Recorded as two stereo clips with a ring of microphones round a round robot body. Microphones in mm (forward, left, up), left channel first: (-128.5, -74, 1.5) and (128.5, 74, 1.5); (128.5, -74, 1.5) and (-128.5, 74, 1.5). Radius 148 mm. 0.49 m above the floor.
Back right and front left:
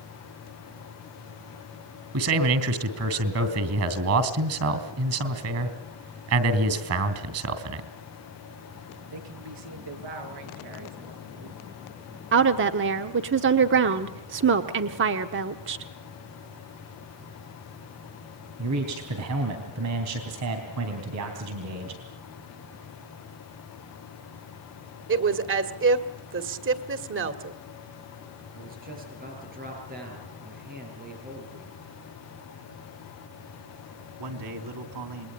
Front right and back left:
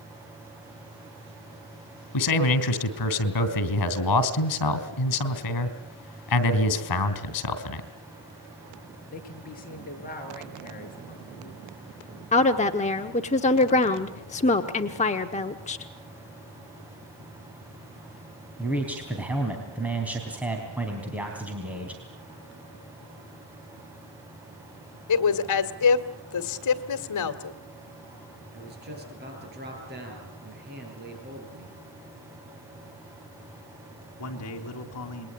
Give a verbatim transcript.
We say of an interested person both that he has lost himself in some affair and that he has found himself in it. They can be seen devouring there. Out of that lair, which was underground, smoke and fire belched. You reached for the helmet. The man shook his head, pointing to the oxygen gauge. It was as if the stiffness melted. I was just about to drop down when a hand laid hold of me. One day, little Pauline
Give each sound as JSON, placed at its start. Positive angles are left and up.
{"t": 2.1, "sound": "a man speaking", "azimuth_deg": -10, "distance_m": 3.0}
{"t": 9.1, "sound": "a woman speaking", "azimuth_deg": 30, "distance_m": 6.5}
{"t": 12.3, "sound": "a woman speaking", "azimuth_deg": 25, "distance_m": 1.0}
{"t": 18.6, "sound": "a man speaking", "azimuth_deg": 65, "distance_m": 3.0}
{"t": 25.1, "sound": "a woman speaking", "azimuth_deg": -15, "distance_m": 1.9}
{"t": 28.5, "sound": "a man speaking", "azimuth_deg": 90, "distance_m": 8.0}
{"t": 34.2, "sound": "a man speaking", "azimuth_deg": 10, "distance_m": 3.5}